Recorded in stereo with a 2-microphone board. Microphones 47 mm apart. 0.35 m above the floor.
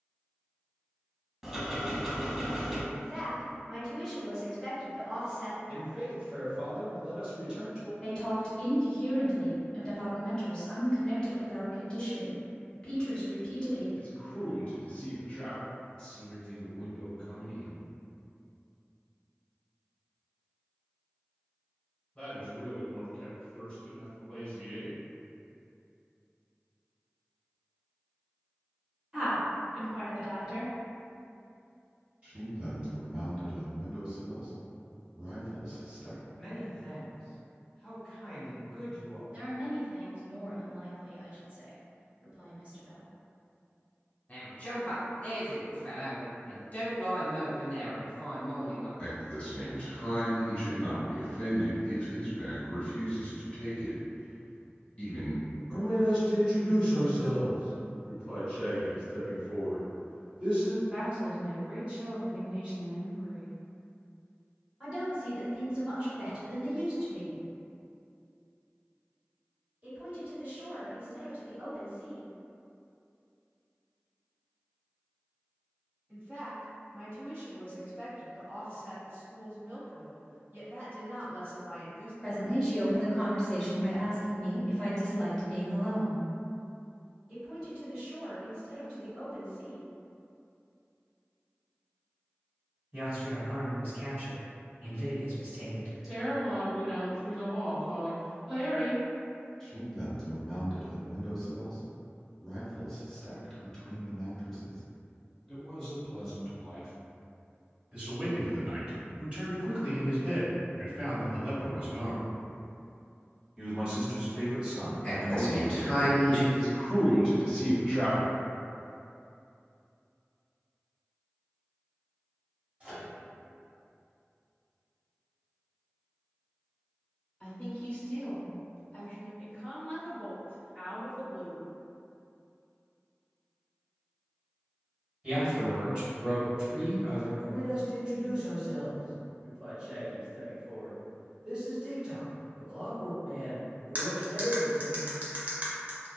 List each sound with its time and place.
1.4 s ticking: 10° right (ahead or behind), 0.5 m
2.9 s a woman speaking: 10° right (ahead or behind), 1.9 m
5.7 s a man speaking: 20° right (ahead or behind), 1.1 m
8.0 s a woman speaking: 20° left (ahead or behind), 1.0 m
13.9 s a man speaking: 30° left (ahead or behind), 0.9 m
16.0 s a man speaking: 20° left (ahead or behind), 0.9 m
22.1 s a man speaking: 20° left (ahead or behind), 1.5 m
29.1 s a woman speaking: 20° right (ahead or behind), 1.1 m
32.2 s a man speaking: 35° right (ahead or behind), 1.7 m
36.3 s a man speaking: 5° left (ahead or behind), 1.6 m
39.3 s a woman speaking: 35° right (ahead or behind), 1.7 m
44.3 s a man speaking: 35° left (ahead or behind), 1.0 m
49.0 s a man speaking: 25° left (ahead or behind), 1.3 m
55.7 s a man speaking: 5° left (ahead or behind), 1.4 m
60.8 s a woman speaking: 30° right (ahead or behind), 1.3 m
64.8 s a woman speaking: 25° right (ahead or behind), 1.1 m
69.8 s a woman speaking: 40° right (ahead or behind), 1.9 m
76.1 s a woman speaking: 45° right (ahead or behind), 1.7 m
82.2 s a woman speaking: 15° left (ahead or behind), 1.4 m
87.3 s a woman speaking: 25° right (ahead or behind), 1.8 m
92.9 s a man speaking: 50° right (ahead or behind), 1.8 m
96.0 s a woman speaking: 10° right (ahead or behind), 1.1 m
99.6 s a man speaking: 10° left (ahead or behind), 0.8 m
105.5 s a man speaking: centre (ahead or behind), 1.0 m
107.9 s a man speaking: 25° right (ahead or behind), 1.8 m
113.6 s a man speaking: 20° right (ahead or behind), 1.4 m
115.0 s a man speaking: 25° left (ahead or behind), 1.2 m
116.5 s a man speaking: 15° right (ahead or behind), 1.2 m
122.8 s a microwave: 30° right (ahead or behind), 1.2 m
127.4 s a woman speaking: 15° left (ahead or behind), 1.0 m
129.4 s a woman speaking: 45° right (ahead or behind), 1.5 m
135.2 s a man speaking: 25° right (ahead or behind), 1.8 m
137.4 s a man speaking: 20° right (ahead or behind), 0.9 m
143.9 s cutlery clinking: 40° right (ahead or behind), 0.5 m